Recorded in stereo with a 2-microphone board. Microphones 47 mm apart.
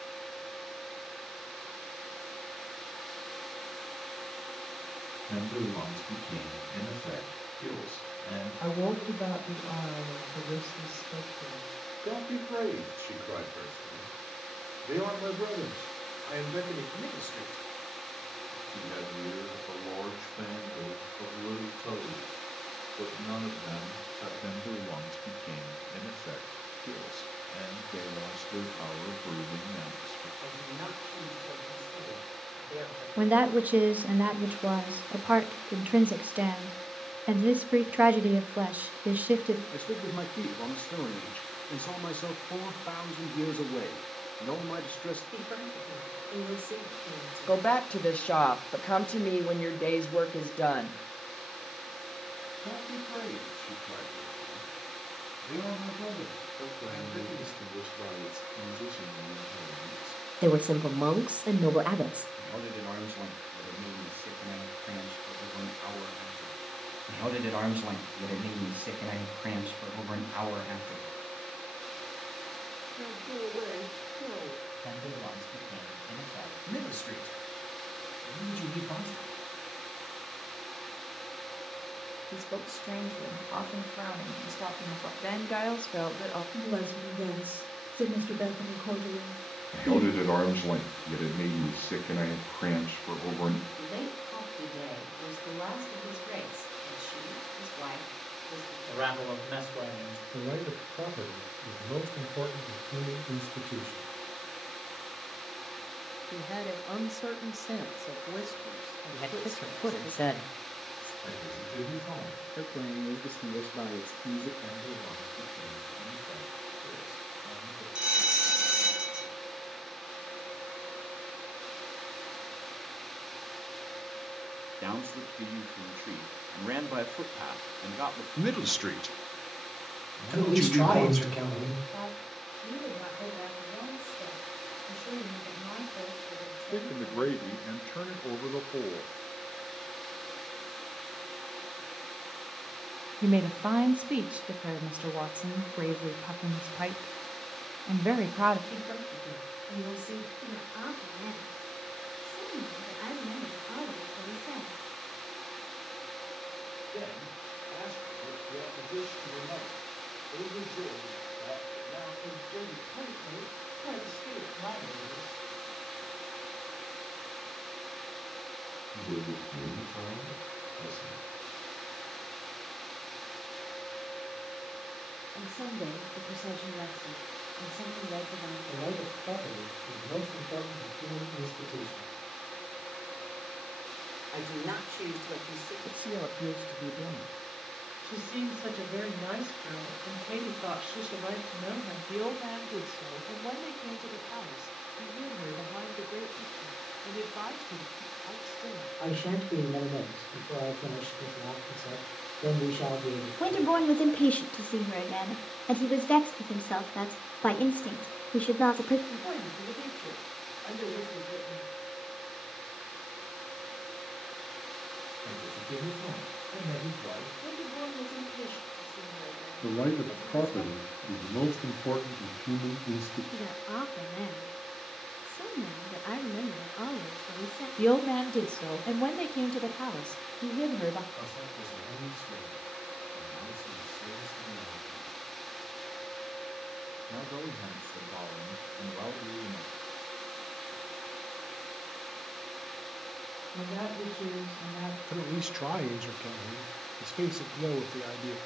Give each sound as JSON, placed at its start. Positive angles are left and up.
{"t": 5.3, "sound": "a man speaking", "side_deg": 30, "distance_m": 3.0}
{"t": 8.6, "sound": "a woman speaking", "side_deg": 20, "distance_m": 3.5}
{"t": 12.0, "sound": "a man speaking", "side_deg": -70, "distance_m": 1.7}
{"t": 16.9, "sound": "a man speaking", "side_deg": 50, "distance_m": 1.7}
{"t": 18.7, "sound": "a man speaking", "side_deg": -5, "distance_m": 2.5}
{"t": 24.4, "sound": "a man speaking", "side_deg": 5, "distance_m": 0.5}
{"t": 30.4, "sound": "a woman speaking", "side_deg": -45, "distance_m": 2.0}
{"t": 33.2, "sound": "a woman speaking", "side_deg": -35, "distance_m": 0.6}
{"t": 39.7, "sound": "a man speaking", "side_deg": 30, "distance_m": 0.8}
{"t": 45.3, "sound": "a woman speaking", "side_deg": -55, "distance_m": 2.0}
{"t": 47.5, "sound": "a woman speaking", "side_deg": 30, "distance_m": 0.6}
{"t": 52.6, "sound": "a man speaking", "side_deg": 25, "distance_m": 3.5}
{"t": 56.6, "sound": "a man speaking", "side_deg": -20, "distance_m": 0.9}
{"t": 60.4, "sound": "a woman speaking", "side_deg": -30, "distance_m": 0.5}
{"t": 62.4, "sound": "a man speaking", "side_deg": -55, "distance_m": 1.0}
{"t": 67.1, "sound": "a man speaking", "side_deg": -35, "distance_m": 1.4}
{"t": 73.0, "sound": "a man speaking", "side_deg": -50, "distance_m": 0.9}
{"t": 74.8, "sound": "a man speaking", "side_deg": 20, "distance_m": 4.0}
{"t": 76.7, "sound": "a man speaking", "side_deg": 45, "distance_m": 1.7}
{"t": 82.3, "sound": "a woman speaking", "side_deg": 0, "distance_m": 1.3}
{"t": 85.2, "sound": "a woman speaking", "side_deg": 30, "distance_m": 0.7}
{"t": 86.5, "sound": "a woman speaking", "side_deg": -45, "distance_m": 1.4}
{"t": 89.7, "sound": "a man speaking", "side_deg": 45, "distance_m": 0.8}
{"t": 93.8, "sound": "a woman speaking", "side_deg": -20, "distance_m": 3.0}
{"t": 98.9, "sound": "a man speaking", "side_deg": -20, "distance_m": 2.5}
{"t": 100.3, "sound": "a man speaking", "side_deg": -55, "distance_m": 1.1}
{"t": 106.3, "sound": "a woman speaking", "side_deg": 0, "distance_m": 0.5}
{"t": 109.1, "sound": "a man speaking", "side_deg": 40, "distance_m": 0.6}
{"t": 111.2, "sound": "a man speaking", "side_deg": 5, "distance_m": 3.5}
{"t": 112.6, "sound": "a man speaking", "side_deg": 30, "distance_m": 0.6}
{"t": 114.6, "sound": "a man speaking", "side_deg": -10, "distance_m": 3.0}
{"t": 118.0, "sound": "a bell", "side_deg": -20, "distance_m": 2.0}
{"t": 124.8, "sound": "a man speaking", "side_deg": -55, "distance_m": 0.6}
{"t": 128.4, "sound": "a man speaking", "side_deg": 0, "distance_m": 0.7}
{"t": 130.3, "sound": "a man speaking", "side_deg": 5, "distance_m": 3.5}
{"t": 131.9, "sound": "a woman speaking", "side_deg": 0, "distance_m": 4.0}
{"t": 136.7, "sound": "a man speaking", "side_deg": 30, "distance_m": 0.5}
{"t": 143.2, "sound": "a woman speaking", "side_deg": -30, "distance_m": 0.6}
{"t": 148.7, "sound": "a woman speaking", "side_deg": -30, "distance_m": 1.5}
{"t": 150.4, "sound": "a woman speaking", "side_deg": -5, "distance_m": 2.0}
{"t": 156.9, "sound": "a man speaking", "side_deg": 15, "distance_m": 2.5}
{"t": 162.2, "sound": "a woman speaking", "side_deg": 10, "distance_m": 2.5}
{"t": 168.9, "sound": "a man speaking", "side_deg": 25, "distance_m": 4.0}
{"t": 175.3, "sound": "a woman speaking", "side_deg": -5, "distance_m": 0.9}
{"t": 178.7, "sound": "a man speaking", "side_deg": 15, "distance_m": 4.0}
{"t": 184.3, "sound": "a woman speaking", "side_deg": -70, "distance_m": 1.8}
{"t": 185.8, "sound": "a man speaking", "side_deg": -30, "distance_m": 0.5}
{"t": 188.0, "sound": "a woman speaking", "side_deg": -20, "distance_m": 1.9}
{"t": 192.1, "sound": "a woman speaking", "side_deg": -15, "distance_m": 0.9}
{"t": 199.0, "sound": "a man speaking", "side_deg": 20, "distance_m": 2.5}
{"t": 203.4, "sound": "a woman speaking", "side_deg": 35, "distance_m": 0.7}
{"t": 209.1, "sound": "a woman speaking", "side_deg": 10, "distance_m": 3.0}
{"t": 215.2, "sound": "a man speaking", "side_deg": -45, "distance_m": 1.4}
{"t": 217.4, "sound": "a woman speaking", "side_deg": 55, "distance_m": 1.1}
{"t": 219.6, "sound": "a man speaking", "side_deg": 60, "distance_m": 0.7}
{"t": 223.3, "sound": "a woman speaking", "side_deg": 25, "distance_m": 0.5}
{"t": 227.8, "sound": "a woman speaking", "side_deg": 25, "distance_m": 0.8}
{"t": 231.2, "sound": "a man speaking", "side_deg": 0, "distance_m": 4.0}
{"t": 237.1, "sound": "a man speaking", "side_deg": -55, "distance_m": 0.8}
{"t": 243.5, "sound": "a woman speaking", "side_deg": 0, "distance_m": 1.8}
{"t": 245.1, "sound": "a man speaking", "side_deg": -10, "distance_m": 0.6}